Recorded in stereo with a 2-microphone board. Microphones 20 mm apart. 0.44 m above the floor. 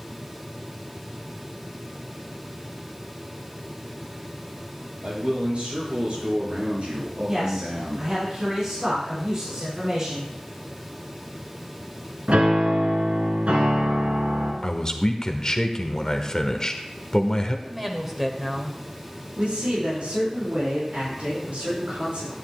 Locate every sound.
5.0 s a man speaking: 70° right (ahead or behind), 6 m; by 8.1 s 80° right, 6 m
7.3 s a man speaking: 35° right (ahead or behind), 5.5 m
12.3 s a piano: 80° right, 2.5 m
14.6 s a man speaking: 30° left (ahead or behind), 1.1 m
17.7 s a woman speaking: 10° right (ahead or behind), 1.5 m
19.4 s a man speaking: 75° right (ahead or behind), 6 m